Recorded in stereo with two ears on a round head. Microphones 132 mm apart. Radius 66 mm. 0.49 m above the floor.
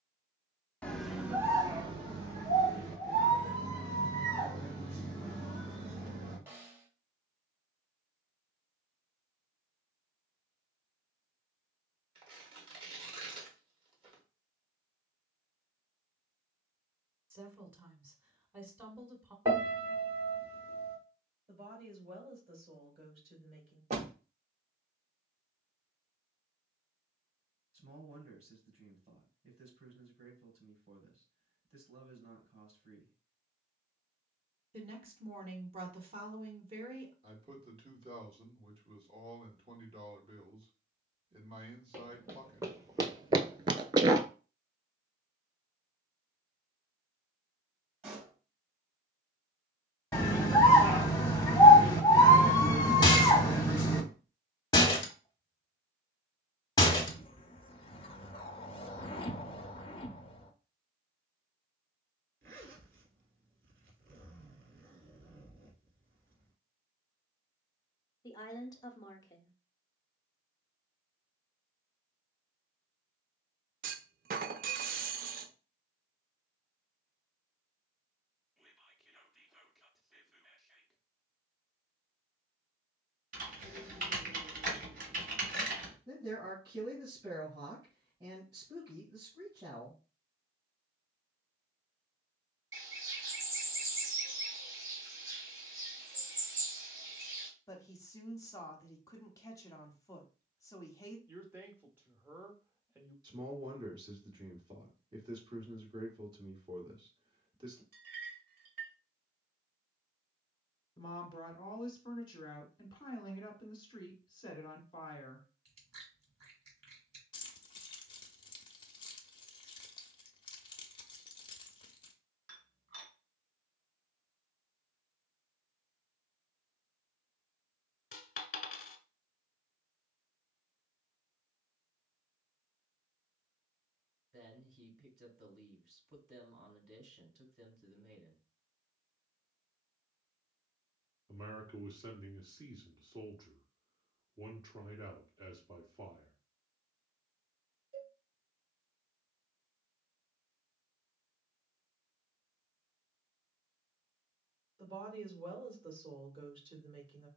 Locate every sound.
0.8 s a scream: 10° left (ahead or behind), 0.7 m; by 6.4 s 60° right (ahead or behind), 3 m
6.5 s a snare drum: 15° right (ahead or behind), 1.2 m
12.2 s tearing paper: 35° right (ahead or behind), 1.4 m
17.3 s a woman speaking: 15° right (ahead or behind), 1.4 m
19.4 s a piano: 20° right (ahead or behind), 1.3 m
21.5 s a woman speaking: 45° right (ahead or behind), 2.5 m
23.9 s a door slam: 50° right (ahead or behind), 0.8 m
27.7 s a man speaking: 50° right (ahead or behind), 3 m
34.7 s a woman speaking: 40° right (ahead or behind), 1.1 m
37.2 s a man speaking: 35° right (ahead or behind), 1.4 m
41.9 s running footsteps: 20° right (ahead or behind), 1.3 m; by 44.3 s 25° right (ahead or behind), 0.5 m
48.0 s a pop: 40° right (ahead or behind), 3.5 m
50.1 s a scream: 15° left (ahead or behind), 0.9 m
53.0 s a rattle: 25° left (ahead or behind), 0.9 m
57.1 s a whoosh: 35° left (ahead or behind), 0.5 m
62.4 s a zipper: 70° right (ahead or behind), 1.5 m
68.2 s a woman speaking: 25° left (ahead or behind), 0.8 m
73.8 s a clunk: 60° right (ahead or behind), 0.5 m
78.6 s whispering: centre (ahead or behind), 0.7 m
83.3 s typing on a keyboard: 65° right (ahead or behind), 2.5 m
86.1 s a man speaking: 30° right (ahead or behind), 3 m
92.7 s a bird: 25° right (ahead or behind), 2 m
97.7 s a woman speaking: 25° left (ahead or behind), 0.9 m
101.3 s a man speaking: 15° right (ahead or behind), 1.1 m
103.2 s a man speaking: 30° right (ahead or behind), 1.3 m
107.9 s a clink: 65° right (ahead or behind), 1.4 m
111.0 s a woman speaking: 30° left (ahead or behind), 1.1 m
115.7 s chewing: 45° right (ahead or behind), 1.6 m
117.3 s keys jangling: 35° left (ahead or behind), 0.7 m
122.5 s dishes clattering: 60° right (ahead or behind), 3 m
128.1 s a dropped coin: 60° left (ahead or behind), 0.7 m
134.3 s a man speaking: 50° right (ahead or behind), 3 m
141.3 s a man speaking: 25° right (ahead or behind), 1.3 m
147.9 s a cowbell: 40° right (ahead or behind), 3 m
154.8 s a woman speaking: 35° right (ahead or behind), 1.8 m